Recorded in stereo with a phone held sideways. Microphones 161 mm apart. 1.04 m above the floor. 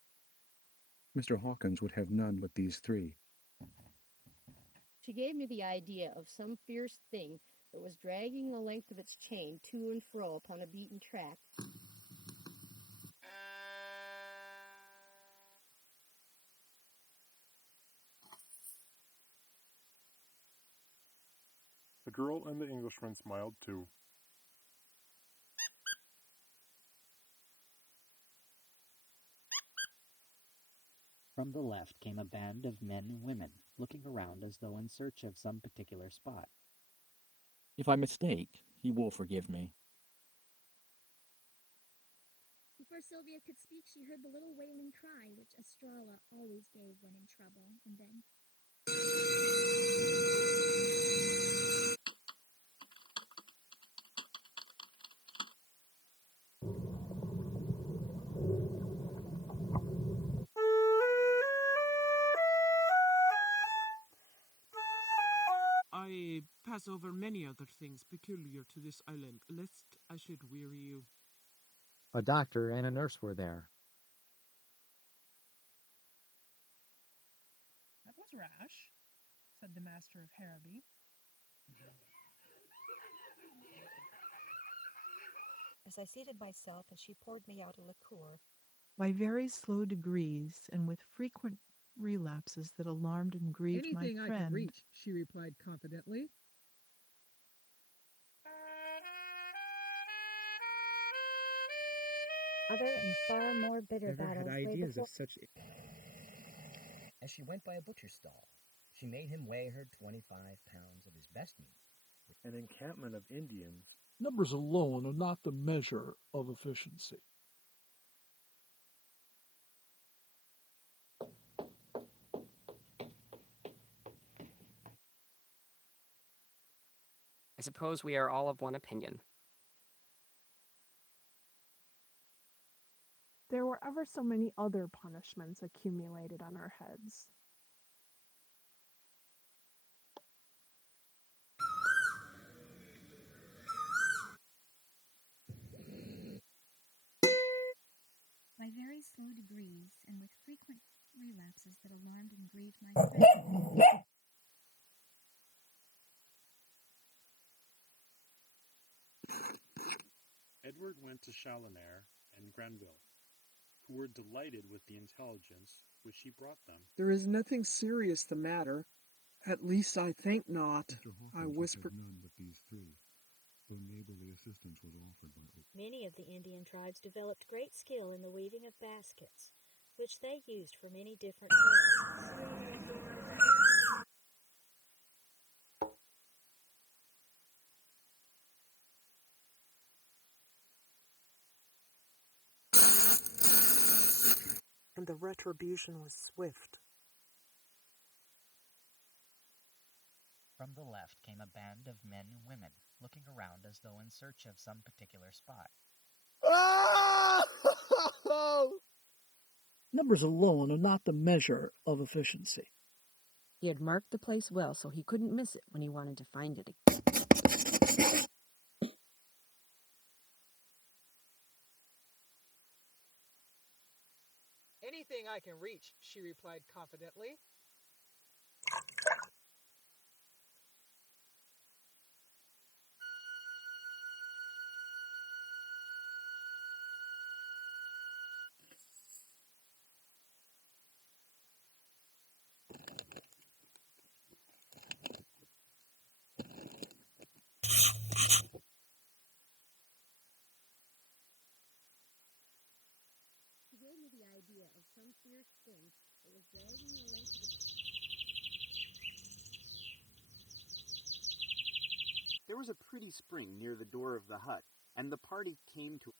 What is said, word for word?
Mister Hawkins would have none but these three. She gave me the idea of some fierce thing that was dragging the length of its chain to and fro upon a beaten track. The girl and the Englishman smiled too. From the left came a band of men and women, looking around as though in search of some particular spot. If I mistake, he will forgive me. Before Sylvia could speak, she heard the little wailing cry which Estralla always gave when in trouble, and then... I pass over many other things peculiar to this island, lest I should weary you. A doctor and a nurse were there. That was rash, said the master of Harrowby. As I seated myself and she poured me out a liqueur. By very slow degrees and with frequent relapses that alarmed and grieved Anything my friend. Anything I can reach, she replied confidently. Other and far more bitter Never battles had ideas of such. As she went by a butcher's stall, she made him weigh her twenty-five pounds of his best meat. An encampment of Indians. Numbers alone are not the measure of efficiency. I suppose we are all of one opinion. There were ever so many other punishments accumulated on our heads. By very slow degrees, and with frequent relapses that alarmed and grieved my friend. Edward went to Challoner and Granville, who were delighted with the intelligence which he brought them. There is nothing serious the matter. At least I think not. I whispered. None but these three, though neighborly assistance was offered by it. Many of the Indian tribes developed great skill in the weaving of baskets, which they used for many different purposes. And the retribution was swift. From the left came a band of men and women, looking around as though in search of some particular spot. Numbers alone are not the measure of efficiency. He had marked the place well so he couldn't miss it when he wanted to find it again. Anything I can reach, she replied confidently. Of some fierce thing that was dragging the length of the... There was a pretty spring near the door of the hut, and the party came to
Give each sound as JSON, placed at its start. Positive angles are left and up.
{"t": 1.1, "sound": "a man speaking", "side_deg": 75}
{"t": 3.6, "sound": "a rattle", "side_deg": -65}
{"t": 5.0, "sound": "a woman speaking", "side_deg": -55}
{"t": 11.5, "sound": "a running tap", "side_deg": 25}
{"t": 13.2, "sound": "a violin", "side_deg": 0}
{"t": 18.2, "sound": "keys jangling", "side_deg": 25}
{"t": 22.1, "sound": "a man speaking", "side_deg": 15}
{"t": 25.6, "sound": "a squeak", "side_deg": 10}
{"t": 31.4, "sound": "a man speaking", "side_deg": 45}
{"t": 37.8, "sound": "a man speaking", "side_deg": -40}
{"t": 42.8, "sound": "a woman speaking", "side_deg": 85}
{"t": 48.9, "sound": "an alarm", "side_deg": 85}
{"t": 52.1, "sound": "typing on a keyboard", "side_deg": 30}
{"t": 56.6, "sound": "breathing", "side_deg": 30}
{"t": 60.6, "sound": "a flute", "side_deg": 20}
{"t": 65.9, "sound": "a woman speaking", "side_deg": 0}
{"t": 72.1, "sound": "a man speaking", "side_deg": 25}
{"t": 78.0, "sound": "a woman speaking", "side_deg": -65}
{"t": 81.7, "sound": "a giggle", "side_deg": 60}
{"t": 85.8, "sound": "a woman speaking", "side_deg": 40}
{"t": 89.0, "sound": "a woman speaking", "side_deg": -5}
{"t": 93.7, "sound": "a woman speaking", "side_deg": 85}
{"t": 98.5, "sound": "a trumpet", "side_deg": 70}
{"t": 102.7, "sound": "a woman speaking", "side_deg": 70}
{"t": 104.1, "sound": "a man speaking", "side_deg": -60}
{"t": 105.6, "sound": "boiling", "side_deg": -65}
{"t": 107.2, "sound": "a man speaking", "side_deg": -80}
{"t": 112.4, "sound": "a man speaking", "side_deg": 10}
{"t": 114.2, "sound": "a man speaking", "side_deg": 35}
{"t": 121.2, "sound": "footsteps", "side_deg": -30}
{"t": 127.6, "sound": "a man speaking", "side_deg": 0}
{"t": 133.5, "sound": "a woman speaking", "side_deg": 15}
{"t": 140.2, "sound": "chopping", "side_deg": -5}
{"t": 141.6, "sound": "a bird", "side_deg": 0}
{"t": 145.5, "sound": "breathing", "side_deg": -75}
{"t": 147.2, "sound": "a guitar", "side_deg": 20}
{"t": 148.6, "sound": "a woman speaking", "side_deg": 80}
{"t": 153.0, "sound": "a dog barking", "side_deg": 55}
{"t": 159.2, "sound": "writing", "side_deg": 75}
{"t": 160.6, "sound": "a man speaking", "side_deg": 75}
{"t": 167.0, "sound": "a woman speaking", "side_deg": -75}
{"t": 170.9, "sound": "a man speaking", "side_deg": 80}
{"t": 175.7, "sound": "a woman speaking", "side_deg": 45}
{"t": 181.5, "sound": "a bird", "side_deg": -15}
{"t": 185.8, "sound": "a thud", "side_deg": -80}
{"t": 192.7, "sound": "a splash", "side_deg": 70}
{"t": 195.0, "sound": "a woman speaking", "side_deg": -15}
{"t": 200.6, "sound": "a man speaking", "side_deg": -5}
{"t": 206.4, "sound": "crying", "side_deg": 25}
{"t": 209.9, "sound": "a man speaking", "side_deg": 55}
{"t": 213.6, "sound": "a woman speaking", "side_deg": 30}
{"t": 216.9, "sound": "writing", "side_deg": -60}
{"t": 218.8, "sound": "a snare drum", "side_deg": -40}
{"t": 224.8, "sound": "a woman speaking", "side_deg": 5}
{"t": 228.6, "sound": "dripping", "side_deg": 20}
{"t": 233.0, "sound": "a flute", "side_deg": 75}
{"t": 238.6, "sound": "keys jangling", "side_deg": -60}
{"t": 242.7, "sound": "crumpling", "side_deg": -65}
{"t": 247.6, "sound": "writing", "side_deg": -45}
{"t": 253.7, "sound": "a woman speaking", "side_deg": 75}
{"t": 256.6, "sound": "a bird", "side_deg": -45}
{"t": 262.5, "sound": "a man speaking", "side_deg": 30}